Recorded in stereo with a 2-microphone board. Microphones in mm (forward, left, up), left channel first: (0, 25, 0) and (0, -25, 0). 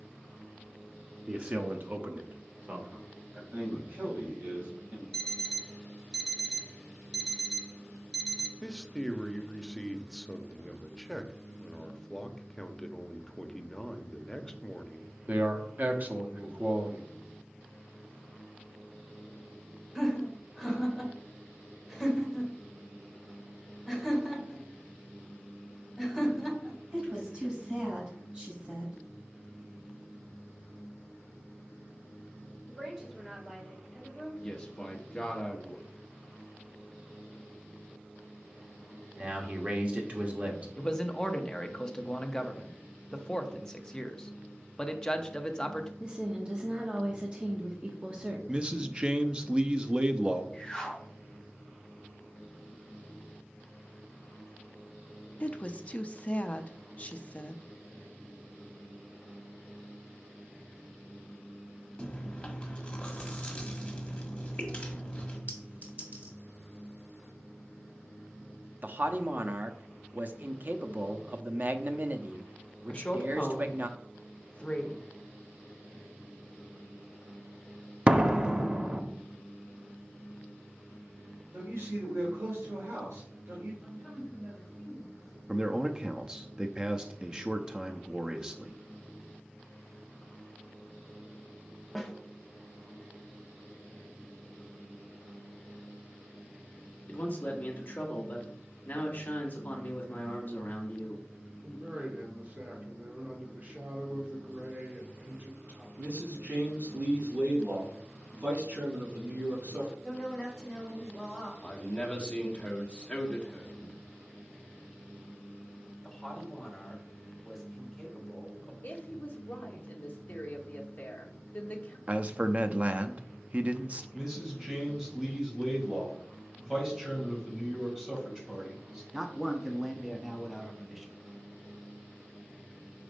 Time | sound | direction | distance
1.3 | a man speaking | 25° right (ahead or behind) | 0.7 m
3.5 | a man speaking | 50° right (ahead or behind) | 3.5 m
5.1 | an alarm clock | 10° left (ahead or behind) | 0.9 m
8.6 | a man speaking | 15° left (ahead or behind) | 0.7 m
15.3 | a man speaking | 40° right (ahead or behind) | 1.0 m
19.9 | laughter | 5° right (ahead or behind) | 2.5 m
26.9 | a woman speaking | 20° right (ahead or behind) | 4 m
32.7 | a woman speaking | 20° right (ahead or behind) | 3 m
34.4 | a man speaking | 20° left (ahead or behind) | 1.5 m
39.2 | a man speaking | 30° right (ahead or behind) | 1.2 m
40.8 | a man speaking | 15° left (ahead or behind) | 0.8 m
46.0 | a woman speaking | 25° right (ahead or behind) | 0.9 m
48.5 | a man speaking | 20° right (ahead or behind) | 0.6 m
50.5 | a whoosh | 15° left (ahead or behind) | 3 m
55.4 | a woman speaking | 30° left (ahead or behind) | 0.6 m
62.0 | chewing | 25° left (ahead or behind) | 1.6 m
65.5 | a clink | 35° right (ahead or behind) | 1.4 m
68.8 | a man speaking | 40° right (ahead or behind) | 0.7 m
72.9 | a woman speaking | 25° left (ahead or behind) | 1.1 m
78.1 | a door slam | 25° right (ahead or behind) | 0.7 m
81.5 | a man speaking | 70° right (ahead or behind) | 3 m
83.8 | a woman speaking | 10° right (ahead or behind) | 2.5 m
85.5 | a man speaking | 20° right (ahead or behind) | 0.5 m
92.0 | a snare drum | centre (ahead or behind) | 1.4 m
97.1 | a man speaking | 45° left (ahead or behind) | 1.7 m
101.6 | a man speaking | 40° right (ahead or behind) | 1.9 m
106.0 | a man speaking | 45° right (ahead or behind) | 4.5 m
110.0 | a woman speaking | centre (ahead or behind) | 2.5 m
111.6 | a man speaking | 25° left (ahead or behind) | 1.5 m
116.0 | a man speaking | centre (ahead or behind) | 2.5 m
118.8 | a woman speaking | 40° left (ahead or behind) | 1.3 m
122.1 | a man speaking | 30° right (ahead or behind) | 0.5 m
124.1 | a man speaking | 15° right (ahead or behind) | 3 m
129.1 | a man speaking | 5° right (ahead or behind) | 1.1 m